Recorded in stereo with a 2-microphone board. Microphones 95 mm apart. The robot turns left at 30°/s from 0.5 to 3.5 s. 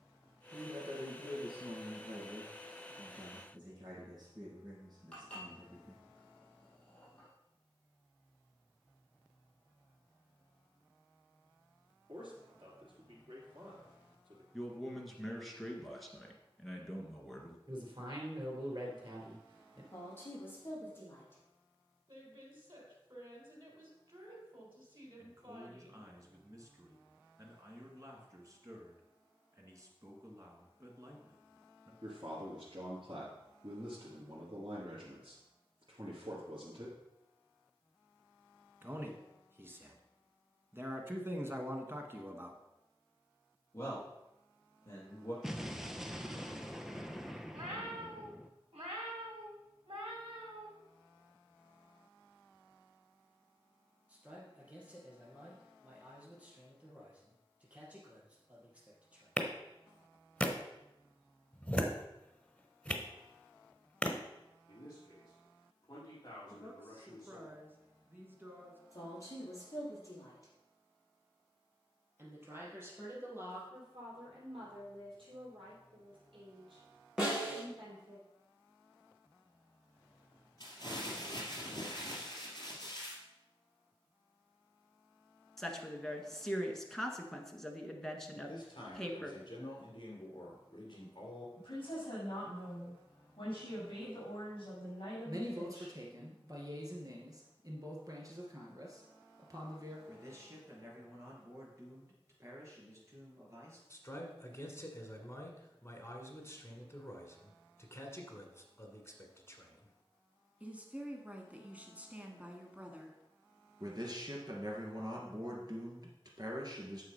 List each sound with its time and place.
0.5 s a man speaking: 40° right, 4.5 m; by 6.0 s 130° right, 4.5 m
5.1 s dishes clattering: 10° left (ahead or behind), 4 m
12.1 s a man speaking: 60° right (ahead or behind), 3 m
14.5 s a man speaking: centre (ahead or behind), 1.9 m
17.7 s a man speaking: 50° right (ahead or behind), 3 m
19.9 s a woman speaking: 25° left (ahead or behind), 5 m
22.1 s a woman speaking: 55° right (ahead or behind), 3 m
25.2 s a man speaking: 35° right (ahead or behind), 2.0 m
32.0 s a man speaking: 60° right (ahead or behind), 2.5 m
38.8 s a man speaking: 25° right (ahead or behind), 1.1 m
43.7 s a man speaking: 25° left (ahead or behind), 4 m
45.4 s an explosion: 5° right (ahead or behind), 0.7 m
47.5 s a cat meowing: 80° right, 3.5 m
54.1 s a man speaking: 15° right (ahead or behind), 3.5 m
59.4 s a clap: 10° left (ahead or behind), 1.1 m
64.7 s a man speaking: 40° left (ahead or behind), 6 m
66.5 s a woman speaking: 20° right (ahead or behind), 1.9 m
68.9 s a woman speaking: 35° left (ahead or behind), 4.5 m
72.2 s a woman speaking: 25° right (ahead or behind), 3.5 m
73.7 s a woman speaking: 65° right (ahead or behind), 4 m
77.2 s a snare drum: 5° right (ahead or behind), 4 m
80.6 s crumpling: 45° left (ahead or behind), 2.5 m
85.6 s a woman speaking: 5° left (ahead or behind), 1.3 m
88.3 s a man speaking: 45° left (ahead or behind), 3.5 m
91.6 s a woman speaking: 60° left (ahead or behind), 6 m
95.2 s a man speaking: 40° right (ahead or behind), 2 m
100.1 s a man speaking: 30° right (ahead or behind), 3 m
103.9 s a man speaking: 25° left (ahead or behind), 1.6 m
110.6 s a woman speaking: 15° right (ahead or behind), 1.0 m
113.8 s a man speaking: 45° right (ahead or behind), 2 m